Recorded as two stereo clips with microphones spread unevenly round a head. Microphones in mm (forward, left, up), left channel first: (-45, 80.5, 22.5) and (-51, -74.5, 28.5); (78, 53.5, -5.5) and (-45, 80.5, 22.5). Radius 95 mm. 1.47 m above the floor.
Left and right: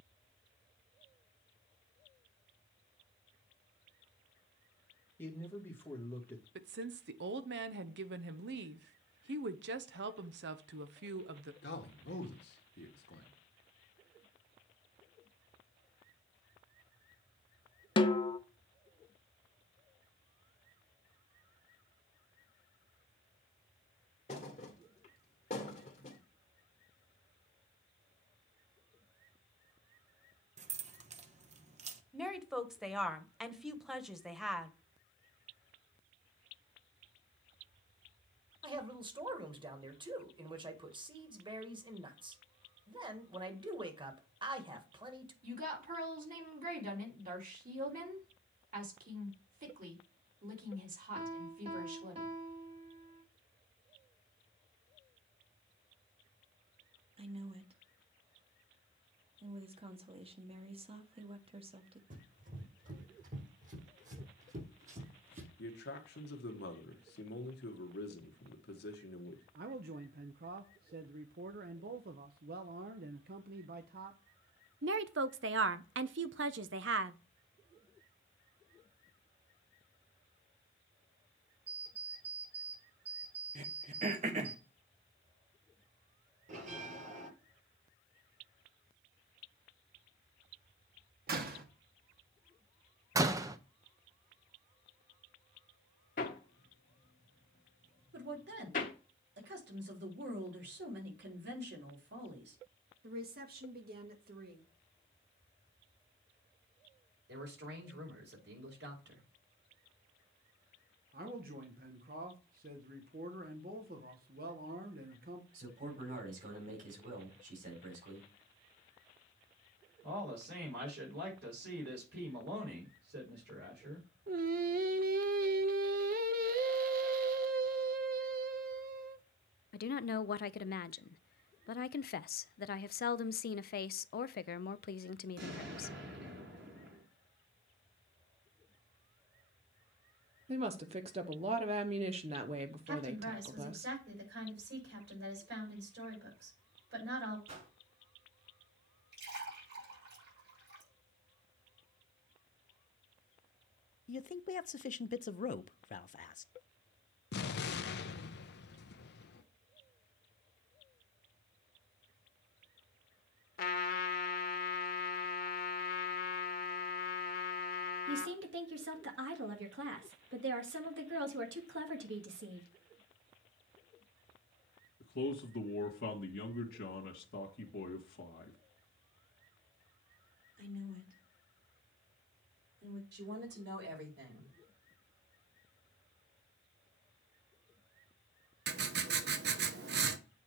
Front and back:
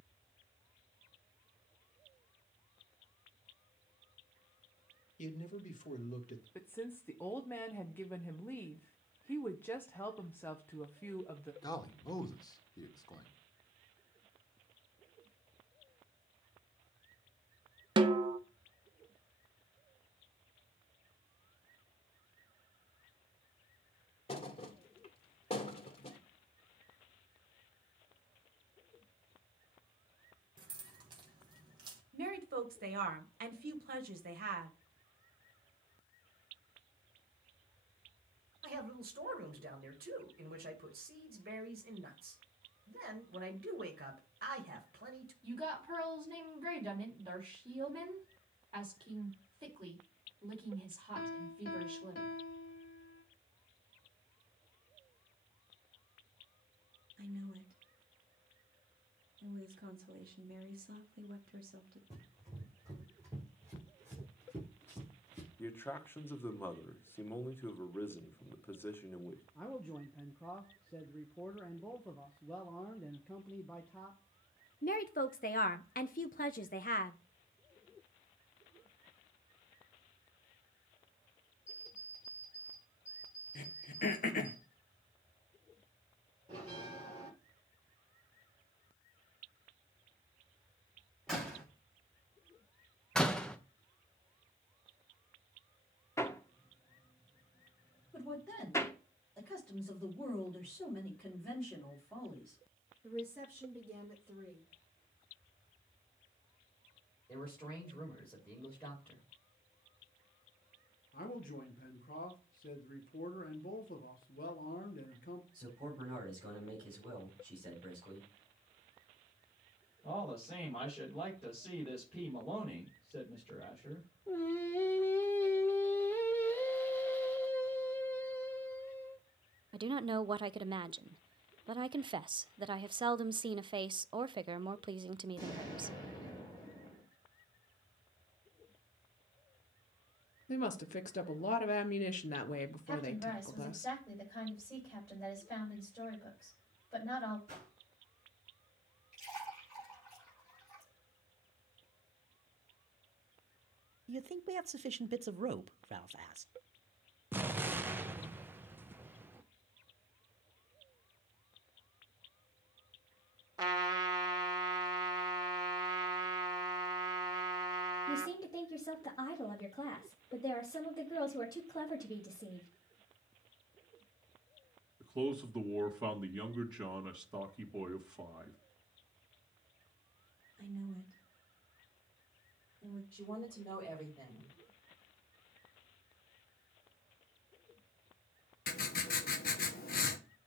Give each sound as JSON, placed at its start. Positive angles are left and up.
{"t": 5.2, "sound": "a man speaking", "azimuth_deg": 10, "distance_m": 1.8}
{"t": 6.5, "sound": "a woman speaking", "azimuth_deg": -90, "distance_m": 0.9}
{"t": 11.6, "sound": "a man speaking", "azimuth_deg": 50, "distance_m": 1.6}
{"t": 18.0, "sound": "a snare drum", "azimuth_deg": 140, "distance_m": 0.8}
{"t": 24.3, "sound": "a thud", "azimuth_deg": 30, "distance_m": 2.0}
{"t": 30.6, "sound": "keys jangling", "azimuth_deg": -130, "distance_m": 0.9}
{"t": 32.1, "sound": "a woman speaking", "azimuth_deg": 180, "distance_m": 1.4}
{"t": 38.6, "sound": "a man speaking", "azimuth_deg": -150, "distance_m": 1.9}
{"t": 45.4, "sound": "a woman speaking", "azimuth_deg": -125, "distance_m": 3.5}
{"t": 51.1, "sound": "a piano", "azimuth_deg": -30, "distance_m": 1.3}
{"t": 57.2, "sound": "a woman speaking", "azimuth_deg": -145, "distance_m": 1.4}
{"t": 62.1, "sound": "running footsteps", "azimuth_deg": -125, "distance_m": 5.0}
{"t": 65.6, "sound": "a man speaking", "azimuth_deg": 60, "distance_m": 1.5}
{"t": 69.5, "sound": "a man speaking", "azimuth_deg": -105, "distance_m": 0.7}
{"t": 74.8, "sound": "a woman speaking", "azimuth_deg": -65, "distance_m": 0.6}
{"t": 81.7, "sound": "an alarm clock", "azimuth_deg": -95, "distance_m": 5.0}
{"t": 83.5, "sound": "throat clearing", "azimuth_deg": -40, "distance_m": 1.1}
{"t": 86.5, "sound": "a bell", "azimuth_deg": -125, "distance_m": 6.0}
{"t": 91.3, "sound": "a door slam", "azimuth_deg": -105, "distance_m": 1.6}
{"t": 93.2, "sound": "a door slam", "azimuth_deg": -120, "distance_m": 0.6}
{"t": 96.2, "sound": "hammering", "azimuth_deg": 60, "distance_m": 1.3}
{"t": 98.1, "sound": "a woman speaking", "azimuth_deg": -100, "distance_m": 3.5}
{"t": 103.0, "sound": "a woman speaking", "azimuth_deg": -115, "distance_m": 2.0}
{"t": 107.3, "sound": "a man speaking", "azimuth_deg": -95, "distance_m": 5.0}
{"t": 111.1, "sound": "a man speaking", "azimuth_deg": -45, "distance_m": 1.3}
{"t": 115.5, "sound": "a man speaking", "azimuth_deg": -125, "distance_m": 5.0}
{"t": 120.0, "sound": "a man speaking", "azimuth_deg": -100, "distance_m": 4.5}
{"t": 124.3, "sound": "singing", "azimuth_deg": -100, "distance_m": 0.7}
{"t": 129.7, "sound": "a woman speaking", "azimuth_deg": 110, "distance_m": 0.5}
{"t": 135.4, "sound": "an explosion", "azimuth_deg": -85, "distance_m": 4.0}
{"t": 140.5, "sound": "a woman speaking", "azimuth_deg": -35, "distance_m": 0.8}
{"t": 142.9, "sound": "a woman speaking", "azimuth_deg": -100, "distance_m": 6.5}
{"t": 147.5, "sound": "a whoosh", "azimuth_deg": -135, "distance_m": 3.5}
{"t": 149.1, "sound": "a splash", "azimuth_deg": -100, "distance_m": 6.5}
{"t": 154.1, "sound": "a man speaking", "azimuth_deg": 130, "distance_m": 0.5}
{"t": 157.3, "sound": "an explosion", "azimuth_deg": 95, "distance_m": 0.7}
{"t": 163.6, "sound": "a trumpet", "azimuth_deg": 115, "distance_m": 1.4}
{"t": 168.1, "sound": "a woman speaking", "azimuth_deg": -85, "distance_m": 1.8}
{"t": 175.0, "sound": "a man speaking", "azimuth_deg": 110, "distance_m": 1.7}
{"t": 180.6, "sound": "a woman speaking", "azimuth_deg": -125, "distance_m": 3.5}
{"t": 183.1, "sound": "a woman speaking", "azimuth_deg": -95, "distance_m": 5.5}
{"t": 188.7, "sound": "writing", "azimuth_deg": -55, "distance_m": 0.8}